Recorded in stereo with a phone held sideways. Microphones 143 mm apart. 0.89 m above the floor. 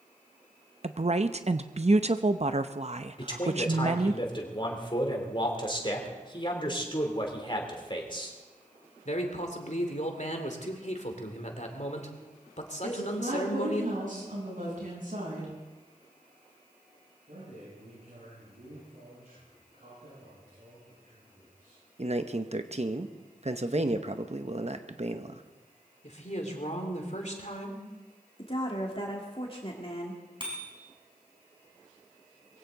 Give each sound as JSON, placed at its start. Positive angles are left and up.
{"t": 0.8, "sound": "a woman speaking", "side_deg": -50, "distance_m": 0.6}
{"t": 3.2, "sound": "a man speaking", "side_deg": 35, "distance_m": 3.0}
{"t": 9.1, "sound": "a man speaking", "side_deg": 55, "distance_m": 2.5}
{"t": 12.8, "sound": "a woman speaking", "side_deg": -70, "distance_m": 8.5}
{"t": 17.3, "sound": "a man speaking", "side_deg": -70, "distance_m": 10.0}
{"t": 22.0, "sound": "a man speaking", "side_deg": -50, "distance_m": 1.0}
{"t": 26.0, "sound": "a woman speaking", "side_deg": 55, "distance_m": 3.0}
{"t": 28.4, "sound": "a woman speaking", "side_deg": 40, "distance_m": 2.5}
{"t": 30.4, "sound": "a bicycle bell", "side_deg": -35, "distance_m": 5.0}